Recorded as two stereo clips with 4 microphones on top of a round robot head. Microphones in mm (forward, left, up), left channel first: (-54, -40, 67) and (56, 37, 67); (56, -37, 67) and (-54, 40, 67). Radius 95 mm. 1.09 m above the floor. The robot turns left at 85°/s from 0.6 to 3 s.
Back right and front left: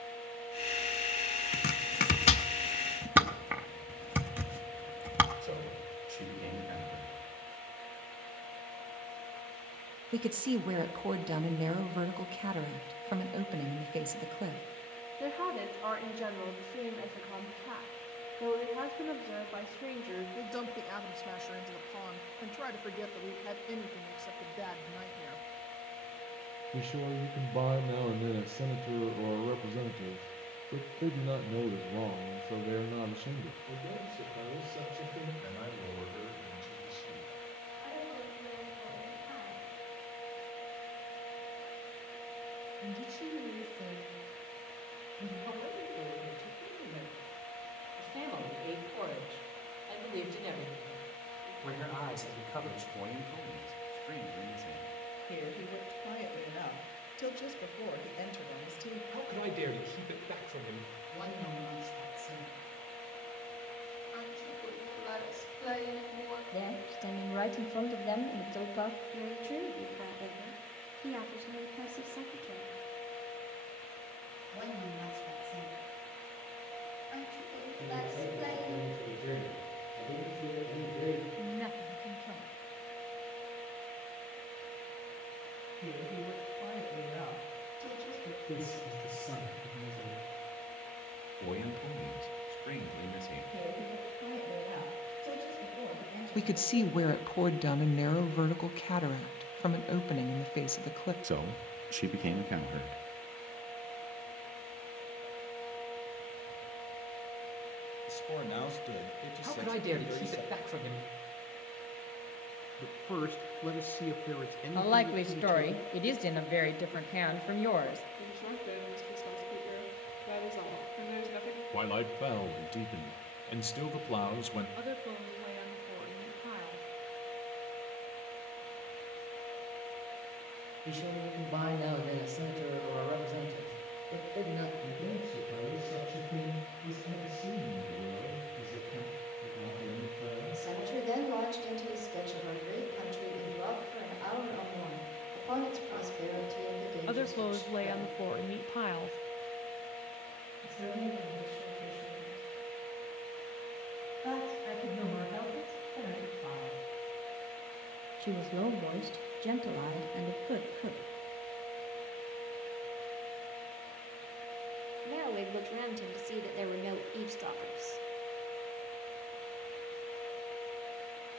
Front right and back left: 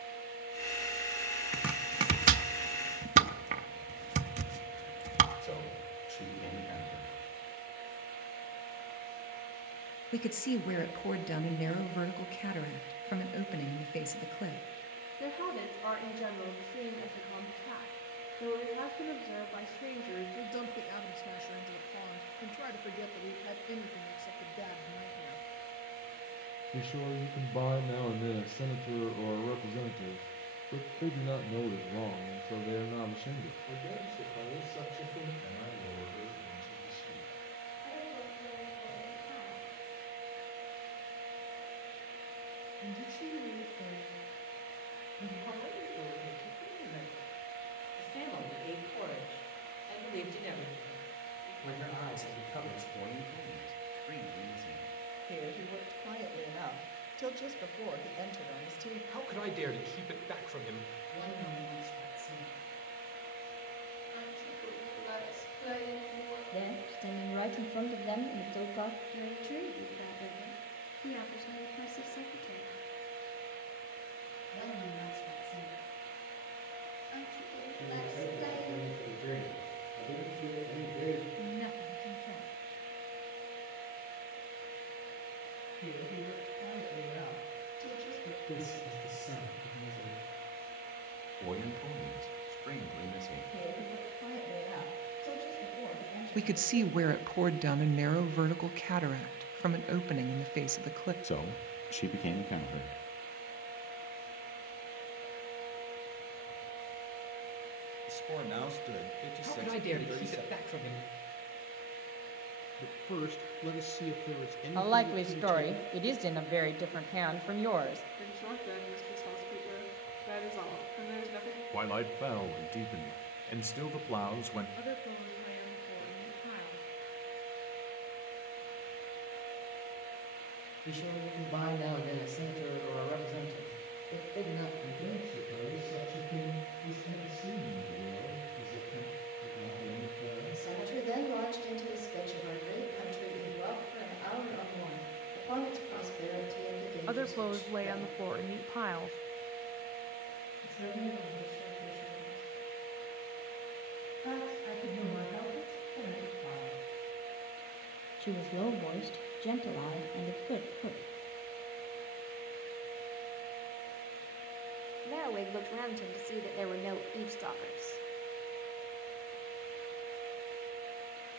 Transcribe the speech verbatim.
So she encountered. We could see where it poured down a narrow vertical cataract from an opening in the face of the cliff. Their habits are in general the same as the common cat, though it has been observed by strangers. They dumped the Atom Smasher into the pond and tried to forget that we've had anything except a dad's nightmare. Be sure you can buy now and then a senator or a representative, but they do not know it is wrong, and so they are not ashamed of it. For them to suppose such a thing, then I lower her into the sea. I have lived here for any time. And did she really say, now what is the way to remember? The family ate porridge and believed in everything. When her eyes had recovered, Florian told me he's extremely insane. Here he worked quietly enough, till just before he entered on his tea. How could I dare to keep it back from him? Why no one start singing? Aren't you going to let us play anymore? There, standing right in front of them in the towpath. Very true, Victoire Edgar. He offers her a place of secretary. Why no one start singing? Aren't you going to let us play anymore? To the journey. I didn't feel any very... Nothing can kill it. Here he worked quietly enough, till just before... This is the son of misery. Florian told me he's strangely missing. Here he worked quietly enough, till just before he entered... We could see where it poured down a narrow vertical cataract from an opening in the face of the cliff. So, she became a cowherd. The score now stood fifty-six to thirty-seven. How could I dare to keep it back from him? But first, let us see if there is anything... A likely story. It is in a very different hand from yours. In short then, Mistress Housekeeper, that is all, and there is nothing... Twilight fell and deepened, and still the plows went... Other clothes lay on the floor in neat piles. Be sure you can buy now and then a senator or a representative, but they do not... I don't suppose such a thing was ever seen in the world, as a cat without any fur. The senator then launched into a sketch of our great country and dwelt for an hour or more upon its prosperity and the dangers. Other clothes lay on the floor in neat piles. It's very long to shrug your shoulders. But I could no more help it than I could fly. She was low-voiced, gentle-eyed, and a good cook. Merriwig looked round him to see that there were no eavesdroppers.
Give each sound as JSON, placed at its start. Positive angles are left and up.
{"t": 1.5, "sound": "chopping", "azimuth_deg": -125, "distance_m": 0.6}
{"t": 5.4, "sound": "a man speaking", "azimuth_deg": 5, "distance_m": 5.5}
{"t": 10.1, "sound": "a woman speaking", "azimuth_deg": -20, "distance_m": 1.0}
{"t": 15.2, "sound": "a woman speaking", "azimuth_deg": -40, "distance_m": 3.0}
{"t": 20.4, "sound": "a woman speaking", "azimuth_deg": -60, "distance_m": 0.8}
{"t": 26.7, "sound": "a man speaking", "azimuth_deg": 5, "distance_m": 0.9}
{"t": 33.7, "sound": "a man speaking", "azimuth_deg": 35, "distance_m": 3.0}
{"t": 35.4, "sound": "a man speaking", "azimuth_deg": -50, "distance_m": 6.0}
{"t": 37.8, "sound": "a woman speaking", "azimuth_deg": -60, "distance_m": 7.5}
{"t": 42.8, "sound": "a woman speaking", "azimuth_deg": -10, "distance_m": 5.0}
{"t": 48.0, "sound": "a man speaking", "azimuth_deg": -25, "distance_m": 4.0}
{"t": 51.6, "sound": "a man speaking", "azimuth_deg": -60, "distance_m": 4.0}
{"t": 52.9, "sound": "a man speaking", "azimuth_deg": -35, "distance_m": 2.0}
{"t": 55.3, "sound": "a woman speaking", "azimuth_deg": -155, "distance_m": 1.8}
{"t": 59.1, "sound": "a man speaking", "azimuth_deg": 55, "distance_m": 1.8}
{"t": 61.1, "sound": "a woman speaking", "azimuth_deg": -60, "distance_m": 7.0}
{"t": 66.5, "sound": "a woman speaking", "azimuth_deg": -85, "distance_m": 1.6}
{"t": 69.1, "sound": "a woman speaking", "azimuth_deg": -40, "distance_m": 2.5}
{"t": 74.5, "sound": "a woman speaking", "azimuth_deg": -40, "distance_m": 9.5}
{"t": 77.8, "sound": "a man speaking", "azimuth_deg": -25, "distance_m": 9.0}
{"t": 81.4, "sound": "a woman speaking", "azimuth_deg": -45, "distance_m": 1.5}
{"t": 85.8, "sound": "a woman speaking", "azimuth_deg": -45, "distance_m": 6.5}
{"t": 88.5, "sound": "a man speaking", "azimuth_deg": -65, "distance_m": 3.0}
{"t": 91.4, "sound": "a man speaking", "azimuth_deg": -150, "distance_m": 1.8}
{"t": 93.5, "sound": "a woman speaking", "azimuth_deg": -20, "distance_m": 4.5}
{"t": 96.3, "sound": "a woman speaking", "azimuth_deg": 165, "distance_m": 0.6}
{"t": 101.2, "sound": "a man speaking", "azimuth_deg": 5, "distance_m": 0.7}
{"t": 108.1, "sound": "a man speaking", "azimuth_deg": 180, "distance_m": 1.3}
{"t": 109.4, "sound": "a man speaking", "azimuth_deg": -30, "distance_m": 2.5}
{"t": 112.8, "sound": "a man speaking", "azimuth_deg": -70, "distance_m": 0.9}
{"t": 114.8, "sound": "a woman speaking", "azimuth_deg": -155, "distance_m": 0.8}
{"t": 118.2, "sound": "a woman speaking", "azimuth_deg": -115, "distance_m": 2.0}
{"t": 121.7, "sound": "a man speaking", "azimuth_deg": -105, "distance_m": 1.1}
{"t": 124.8, "sound": "a woman speaking", "azimuth_deg": -20, "distance_m": 1.6}
{"t": 130.8, "sound": "a man speaking", "azimuth_deg": -5, "distance_m": 3.5}
{"t": 134.8, "sound": "a man speaking", "azimuth_deg": -35, "distance_m": 7.5}
{"t": 140.5, "sound": "a woman speaking", "azimuth_deg": -30, "distance_m": 4.5}
{"t": 147.1, "sound": "a woman speaking", "azimuth_deg": -150, "distance_m": 0.6}
{"t": 150.6, "sound": "a woman speaking", "azimuth_deg": -25, "distance_m": 5.5}
{"t": 154.2, "sound": "a woman speaking", "azimuth_deg": -35, "distance_m": 8.0}
{"t": 158.2, "sound": "a woman speaking", "azimuth_deg": 10, "distance_m": 1.2}
{"t": 165.1, "sound": "a woman speaking", "azimuth_deg": 70, "distance_m": 1.1}